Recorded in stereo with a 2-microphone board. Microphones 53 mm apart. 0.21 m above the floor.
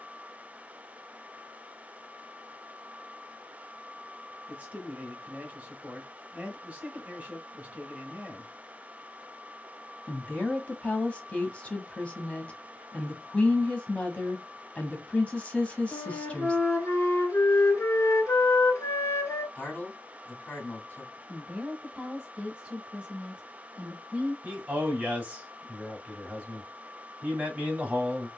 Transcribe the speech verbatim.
It stimulated financial support, and the second airship was taken in hand. And there at the palace gate stood Percinet, and the queen his mother, and the princesses his sisters. Cardinal, the cardinal took... And there at the palace gate stood Percinet, and the queen... He, oh yes, interrupted her husband. He met me in the hall,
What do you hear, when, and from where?
4.5 s a man speaking: 25° right (ahead or behind), 1.4 m
10.1 s a woman speaking: 25° left (ahead or behind), 1.0 m
15.9 s a flute: 65° left (ahead or behind), 2.0 m
19.6 s a man speaking: 35° left (ahead or behind), 1.8 m
21.3 s a woman speaking: 20° right (ahead or behind), 1.3 m
24.4 s a man speaking: 25° right (ahead or behind), 1.7 m